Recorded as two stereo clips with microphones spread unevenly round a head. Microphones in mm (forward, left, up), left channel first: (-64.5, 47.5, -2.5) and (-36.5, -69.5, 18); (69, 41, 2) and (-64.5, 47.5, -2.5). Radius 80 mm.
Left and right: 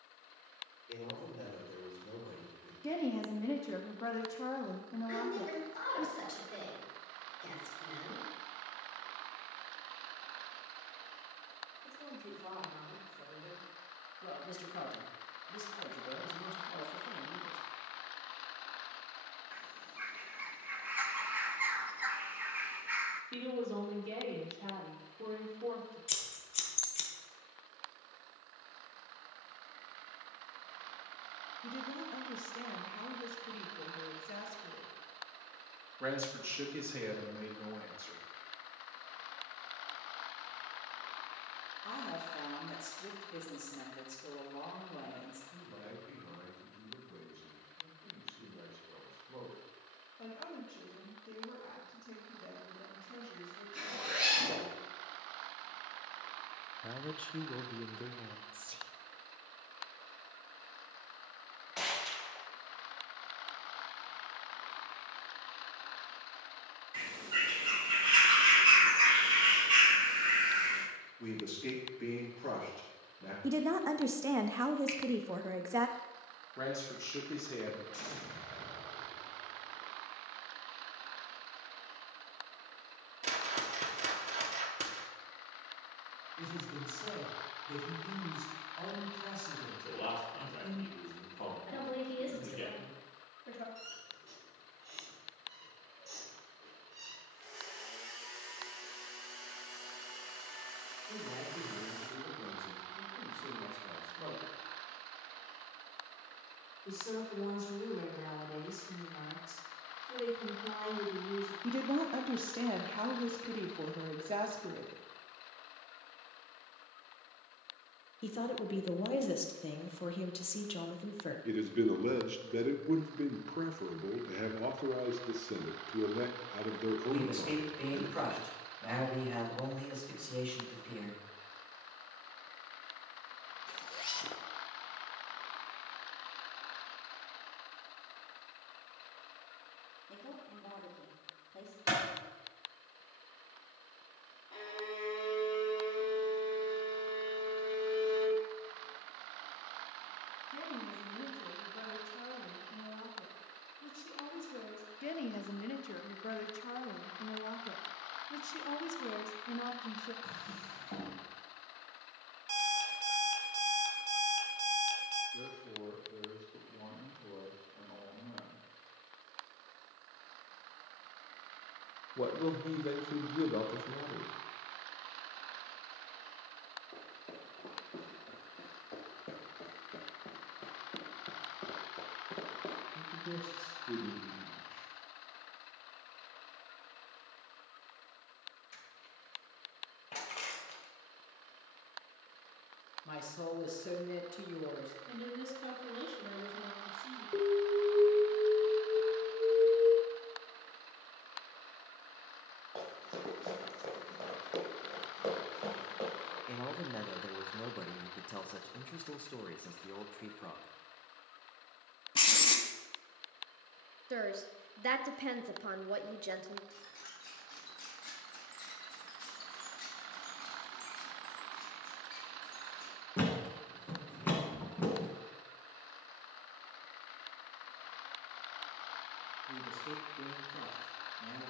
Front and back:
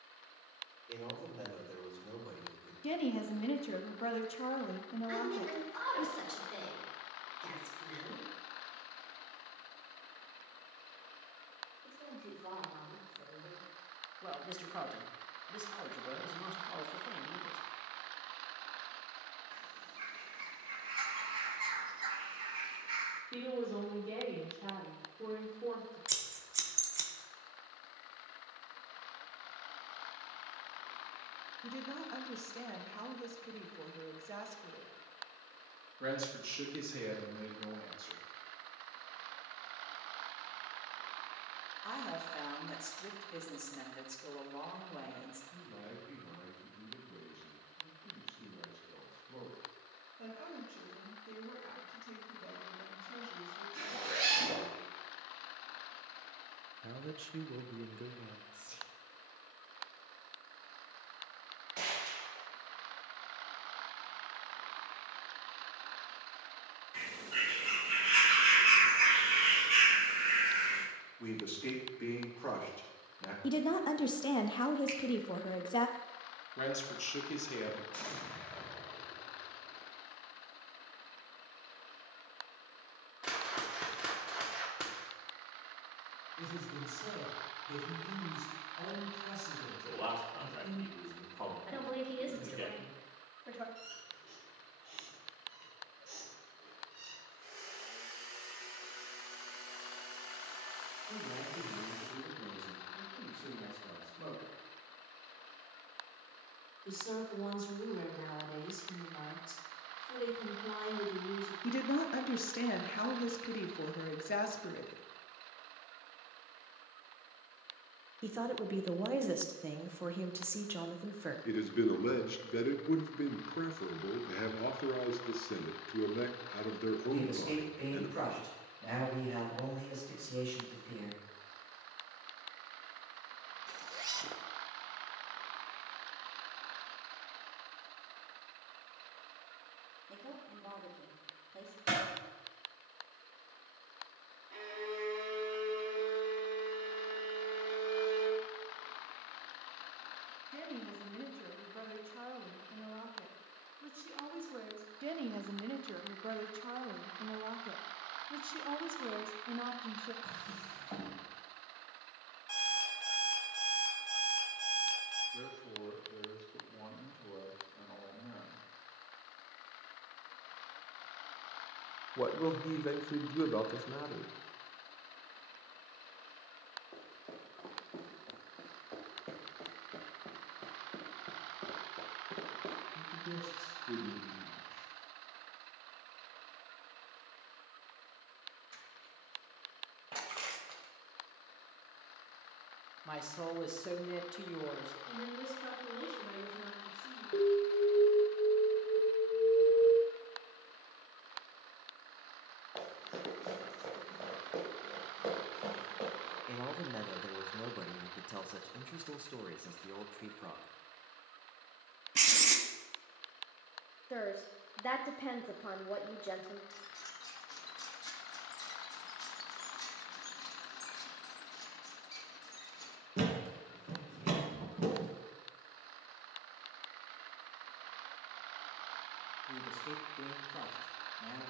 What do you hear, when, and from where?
0.9 s a man speaking: 105° left, 3.5 m
2.8 s a woman speaking: 40° left, 1.0 m
5.1 s a woman speaking: 100° left, 4 m
11.8 s a woman speaking: 135° right, 4 m
14.2 s a man speaking: 95° left, 1.4 m
19.5 s a bird: 135° right, 0.7 m
23.3 s a woman speaking: 115° right, 3.5 m
26.1 s scissors: 125° left, 1.1 m
31.6 s a woman speaking: 110° left, 1.3 m
36.0 s a man speaking: 150° right, 2.0 m
41.8 s a woman speaking: 80° left, 2 m
45.5 s a man speaking: 140° right, 4.5 m
50.2 s a woman speaking: 160° left, 2.5 m
53.8 s a zipper: 155° right, 3 m
56.8 s a man speaking: straight behind, 0.5 m
58.5 s whispering: 105° right, 0.7 m
61.8 s a gunshot: 170° right, 1.3 m
66.9 s a bird: 125° right, 2.5 m
71.2 s a man speaking: 75° left, 2.5 m
73.4 s a woman speaking: 10° right, 0.5 m
74.9 s a finger snap: 175° right, 1.8 m
76.6 s a man speaking: 30° left, 1.0 m
77.9 s an explosion: 75° left, 1.0 m
83.2 s a whoosh: 100° right, 0.9 m
86.4 s a man speaking: 155° right, 3.5 m
89.8 s a man speaking: 110° left, 2.5 m
91.7 s a woman speaking: 95° left, 2.5 m
93.8 s a squeak: 135° right, 4 m
97.3 s a blender: 165° right, 4.5 m
101.1 s a man speaking: 140° right, 4.5 m
106.8 s a woman speaking: 50° left, 2.5 m
111.6 s a woman speaking: 15° right, 0.6 m
118.2 s a woman speaking: 110° left, 1.0 m
121.5 s a man speaking: 30° right, 0.6 m
127.1 s a man speaking: 155° right, 4.5 m
133.7 s a zipper: 140° left, 0.6 m
140.1 s a woman speaking: 130° left, 2.5 m
141.9 s a clap: 135° right, 4 m
144.5 s a violin: 155° left, 1.4 m
150.5 s a woman speaking: 100° left, 1.6 m
155.0 s a woman speaking: 125° left, 0.9 m
160.2 s a drawer: 75° left, 2 m
162.5 s an alarm clock: 110° right, 2.5 m
165.3 s a man speaking: 80° left, 2.5 m
172.2 s a man speaking: 70° left, 0.7 m
176.9 s footsteps: 60° left, 2.5 m; by 182.8 s 175° right, 1.9 m
182.9 s a man speaking: 175° right, 1.3 m
188.7 s crushing: 130° left, 1.9 m
193.1 s a woman speaking: 95° left, 1.3 m
195.1 s a woman speaking: 110° right, 3 m
197.3 s an alarm: straight ahead, 0.9 m
202.8 s running footsteps: 105° right, 2.0 m; by 206.4 s 130° right, 4.5 m
206.5 s a man speaking: 120° left, 0.6 m
212.2 s writing: 155° left, 1.0 m
214.1 s a woman speaking: 80° right, 0.6 m
216.7 s a squeak: 60° left, 1.2 m
223.2 s a thud: 175° right, 1.7 m
229.5 s a man speaking: 70° left, 1.4 m